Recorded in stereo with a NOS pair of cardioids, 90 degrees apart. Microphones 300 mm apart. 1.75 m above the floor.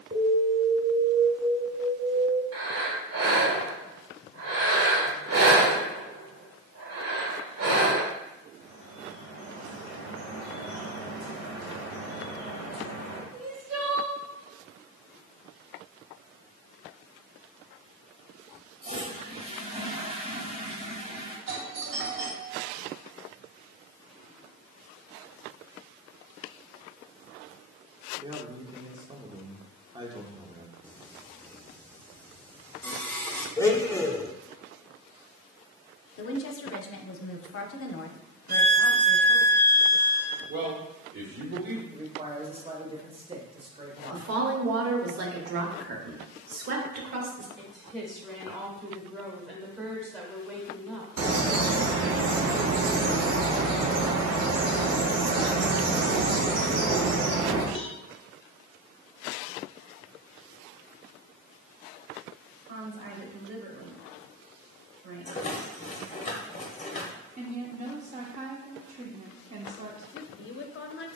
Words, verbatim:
Ja, meeting is van de doen. Hij is ook nog weer. The Winchester Regiment has moved far to the north, where its officers hope. Well, if you believe it requires a slightly different stick to spray it out. The falling water was like a drop curtain, swept across the stage. Its hiss ran all through the grove, and the birds that were waking up. And yet no psychiatric treatment can start. You would find my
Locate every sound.
0.1 s an alarm: 20° right, 1.3 m
2.5 s breathing: 60° right, 1.4 m
8.6 s dripping: 55° right, 1.5 m
13.3 s crying: 60° right, 1.4 m
18.8 s a toilet flushing: 20° right, 1.3 m
21.5 s a doorbell: 45° right, 1.1 m
28.2 s a man speaking: 15° right, 0.8 m
30.8 s singing: 5° left, 0.7 m
33.6 s a blender: 10° left, 0.5 m
36.2 s a woman speaking: 45° left, 0.7 m
38.5 s a violin: 35° right, 0.6 m
40.5 s a man speaking: 45° right, 1.2 m
41.9 s a man speaking: 20° right, 0.9 m
44.1 s a woman speaking: 55° right, 1.1 m
47.6 s a woman speaking: straight ahead, 1.2 m
51.2 s a bird: 60° right, 0.9 m
57.8 s a cowbell: 20° left, 0.6 m
62.6 s a woman speaking: 50° right, 1.3 m
65.3 s a rattle: 25° left, 0.8 m
67.4 s a woman speaking: 25° right, 0.6 m
70.1 s a woman speaking: 45° left, 0.7 m